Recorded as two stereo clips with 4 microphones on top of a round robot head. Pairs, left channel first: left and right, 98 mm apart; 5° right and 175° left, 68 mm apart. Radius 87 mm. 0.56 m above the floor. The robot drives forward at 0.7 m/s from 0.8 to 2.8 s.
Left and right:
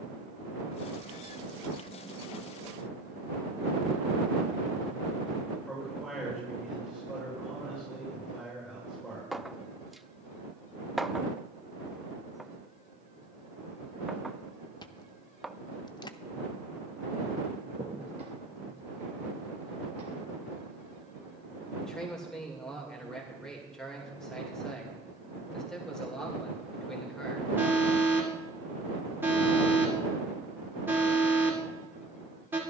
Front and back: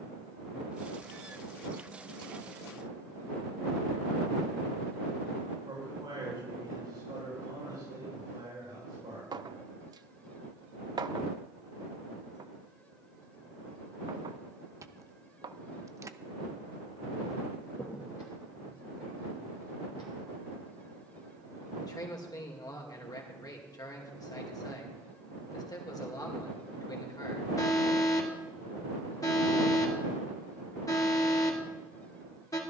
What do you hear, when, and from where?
5.7 s a man speaking: 165° right, 8 m
9.3 s a clink: straight behind, 0.5 m
14.8 s chewing: 135° left, 0.8 m
17.7 s a crack: 60° right, 3 m
21.8 s a man speaking: 5° left, 2.5 m
27.6 s an alarm: 25° right, 3 m